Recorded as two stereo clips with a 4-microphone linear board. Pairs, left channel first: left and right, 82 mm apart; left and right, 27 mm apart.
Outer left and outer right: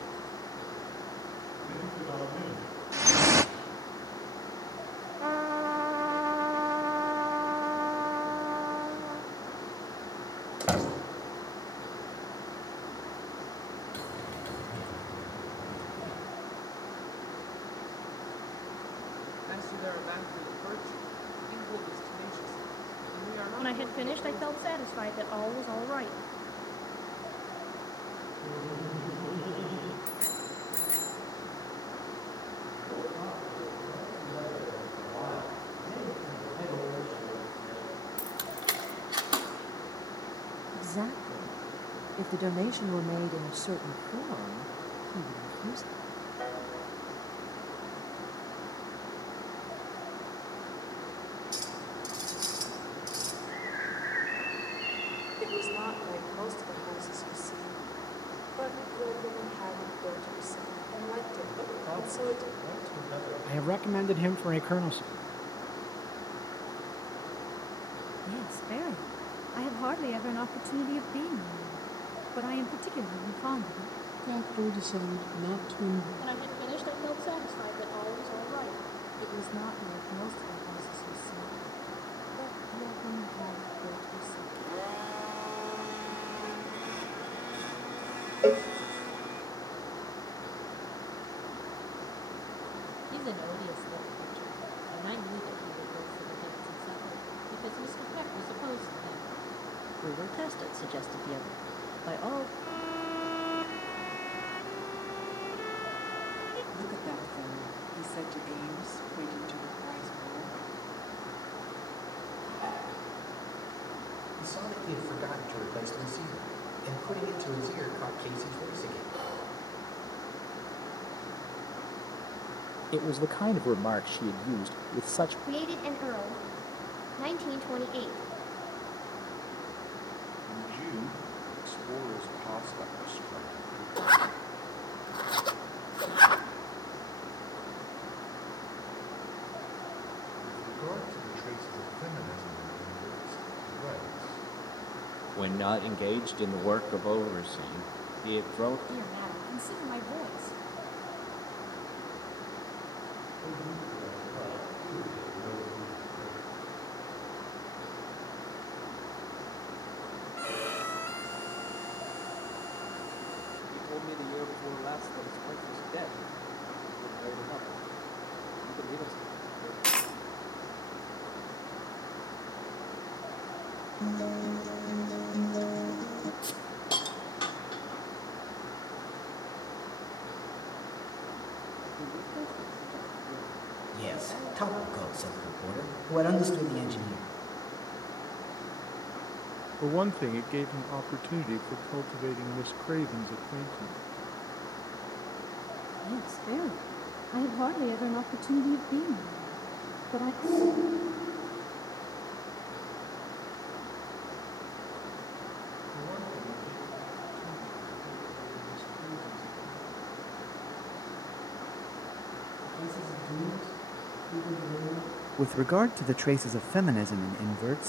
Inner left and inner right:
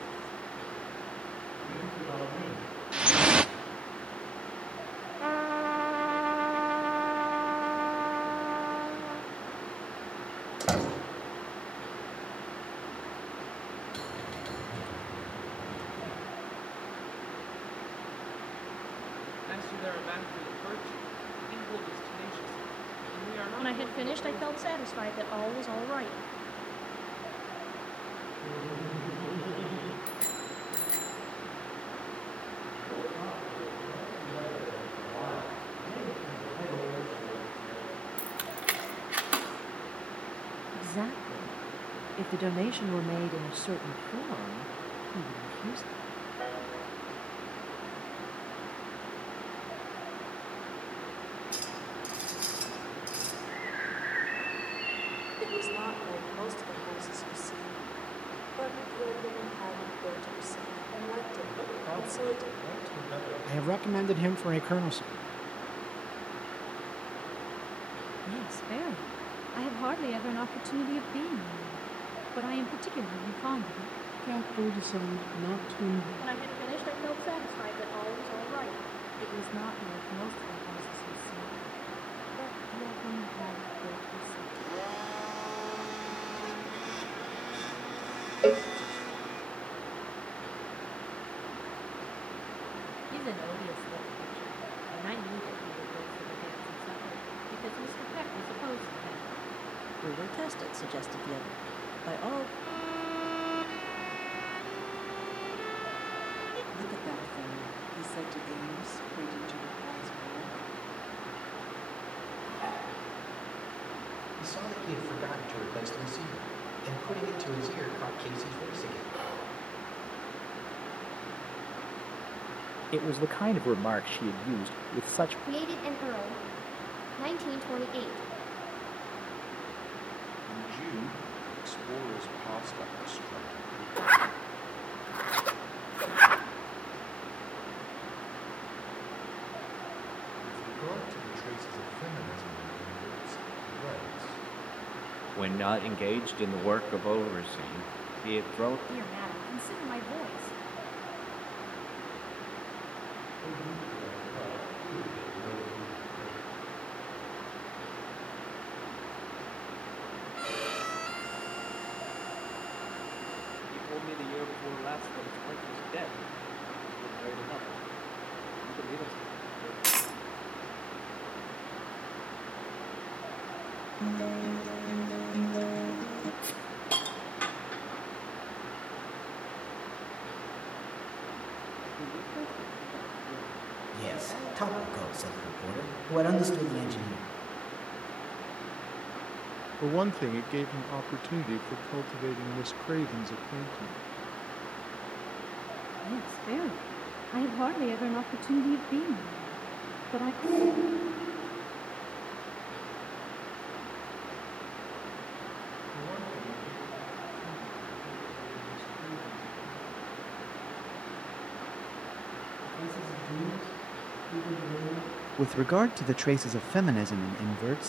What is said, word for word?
When I had finished, I felt satisfied that all was all right. Exactly. If the donation were made in a certain form, he would refuse it. Most of the houses you see, but the old woman had it built herself and liked it, and so it did. I have recommended him for a colonelcy. Yes, very. I have hardly ever an opportunity of being one, but I am particularly fond of it. Carefully decided not to. When I had finished, I felt satisfied that all was all right. It was not like most of the houses you see, but the old woman had it built herself. He's an odious little creature, and I knew that he would go for the dancing supper, because Mister Peck was supposed to have. We will test it, suggested the other. By all... Look at that fellow, he said to Ames, pointing to the prize bowl. He saw that he had forgotten to replace the receiver, and putting it to his ear caught Casey's voice again. It was the kind of remark she had used with such... Created an Earl, nineteen twenty-eight. In June, explorers passed up a strait of With regard to the traces of feminism in Edwards, he writes, when not engaged in the work of overseeing, he had thrown... Dear madam, consider my voice. He told me the year before last that his wife was dead. He was married another. You believe it? Yes, top will go, said the reporter, who had understood the engineer. For one thing, it gave him opportunity for cultivating Miss Craven's acquaintance. Yes, very. I have hardly ever an opportunity of being there. But I... With regard to the traces of feminism in inverts,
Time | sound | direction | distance
1.6 | a man speaking | 10° left (ahead or behind) | 9 m
2.9 | dripping | 40° right (ahead or behind) | 0.8 m
5.2 | a trumpet | 45° right (ahead or behind) | 1.0 m
10.6 | a door slam | 20° right (ahead or behind) | 5.5 m
13.9 | a bell | 25° left (ahead or behind) | 2.5 m
19.5 | a woman speaking | 45° right (ahead or behind) | 2 m
23.6 | a woman speaking | 20° left (ahead or behind) | 1.3 m
28.4 | laughter | 15° right (ahead or behind) | 1.6 m
30.1 | a bicycle bell | 30° right (ahead or behind) | 2 m
32.8 | a man speaking | centre (ahead or behind) | 8.5 m
38.2 | keys jangling | 70° right (ahead or behind) | 2.5 m
40.7 | a woman speaking | 45° right (ahead or behind) | 1.2 m
46.4 | a piano | 15° right (ahead or behind) | 4 m
51.5 | a clink | 60° right (ahead or behind) | 3 m
53.5 | a bird | 15° left (ahead or behind) | 4 m
55.4 | a woman speaking | 5° right (ahead or behind) | 3.5 m
61.5 | a man speaking | 45° right (ahead or behind) | 6 m
63.5 | a man speaking | 20° left (ahead or behind) | 0.6 m
68.2 | a woman speaking | 25° left (ahead or behind) | 0.8 m
74.2 | a woman speaking | 80° right | 1.6 m
76.2 | a woman speaking | 70° left (ahead or behind) | 3.5 m
79.2 | a woman speaking | 70° left (ahead or behind) | 1.2 m
84.5 | a blender | 25° right (ahead or behind) | 2 m
88.4 | a cowbell | 35° right (ahead or behind) | 0.8 m
93.1 | a woman speaking | 70° right (ahead or behind) | 2 m
100.0 | a woman speaking | 10° left (ahead or behind) | 1.2 m
102.6 | a violin | 25° left (ahead or behind) | 1.2 m
106.7 | a woman speaking | 5° left (ahead or behind) | 3 m
112.4 | dishes clattering | 70° right (ahead or behind) | 7 m
114.4 | a man speaking | 30° right (ahead or behind) | 6.5 m
119.1 | whispering | 75° right (ahead or behind) | 4 m
122.9 | a man speaking | 60° left (ahead or behind) | 0.6 m
125.5 | a woman speaking | 5° left (ahead or behind) | 2.5 m
130.5 | a man speaking | 25° right (ahead or behind) | 3 m
134.0 | a zipper | 70° left (ahead or behind) | 0.8 m
140.4 | a man speaking | 15° right (ahead or behind) | 4.5 m
145.4 | a man speaking | 65° left (ahead or behind) | 1.1 m
148.9 | a woman speaking | 80° right | 3 m
153.4 | a man speaking | 25° right (ahead or behind) | 8.5 m
160.4 | a violin | 30° left (ahead or behind) | 1.4 m
163.7 | a man speaking | 50° left (ahead or behind) | 2 m
169.8 | a dropped coin | 10° left (ahead or behind) | 0.7 m
174.0 | a guitar | 50° left (ahead or behind) | 0.8 m
176.4 | a hiss | 75° left (ahead or behind) | 1.9 m
182.0 | a woman speaking | 90° right | 2.5 m
183.9 | a man speaking | 5° left (ahead or behind) | 5.5 m
189.8 | a man speaking | 20° right (ahead or behind) | 0.6 m
196.0 | a woman speaking | 60° left (ahead or behind) | 1.8 m
200.4 | a shout | 50° left (ahead or behind) | 4.5 m
205.9 | a man speaking | 85° right | 6 m
212.6 | a man speaking | 30° left (ahead or behind) | 9 m
215.4 | a man speaking | 30° right (ahead or behind) | 0.6 m